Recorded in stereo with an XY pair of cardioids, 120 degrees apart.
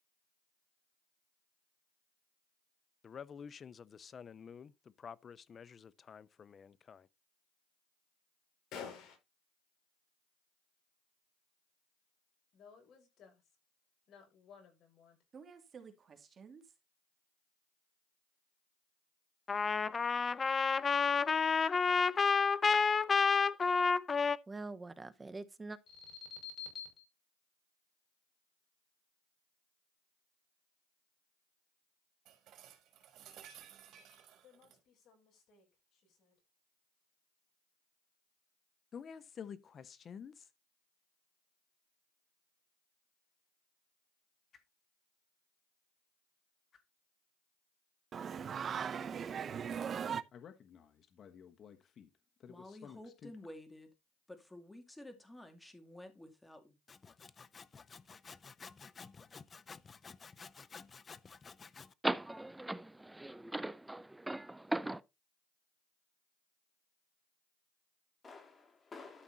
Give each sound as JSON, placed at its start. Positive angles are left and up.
{"t": 3.0, "sound": "a man speaking", "azimuth_deg": 35, "distance_m": 0.7}
{"t": 8.7, "sound": "a gunshot", "azimuth_deg": 65, "distance_m": 5.5}
{"t": 12.5, "sound": "a woman speaking", "azimuth_deg": 55, "distance_m": 7.0}
{"t": 15.3, "sound": "a woman speaking", "azimuth_deg": -40, "distance_m": 3.0}
{"t": 19.5, "sound": "a trumpet", "azimuth_deg": 25, "distance_m": 0.6}
{"t": 24.5, "sound": "a woman speaking", "azimuth_deg": -20, "distance_m": 1.1}
{"t": 25.9, "sound": "an alarm", "azimuth_deg": 35, "distance_m": 6.5}
{"t": 32.2, "sound": "dishes clattering", "azimuth_deg": -70, "distance_m": 4.0}
{"t": 34.4, "sound": "a woman speaking", "azimuth_deg": 60, "distance_m": 9.5}
{"t": 38.9, "sound": "a woman speaking", "azimuth_deg": 40, "distance_m": 1.0}
{"t": 44.5, "sound": "a whoosh", "azimuth_deg": 40, "distance_m": 2.0}
{"t": 48.1, "sound": "singing", "azimuth_deg": -45, "distance_m": 0.7}
{"t": 50.3, "sound": "a man speaking", "azimuth_deg": 45, "distance_m": 1.2}
{"t": 52.5, "sound": "a woman speaking", "azimuth_deg": 5, "distance_m": 2.5}
{"t": 56.9, "sound": "sawing", "azimuth_deg": 25, "distance_m": 0.7}
{"t": 62.0, "sound": "a door slam", "azimuth_deg": -10, "distance_m": 0.6}
{"t": 68.2, "sound": "a pop", "azimuth_deg": 25, "distance_m": 2.5}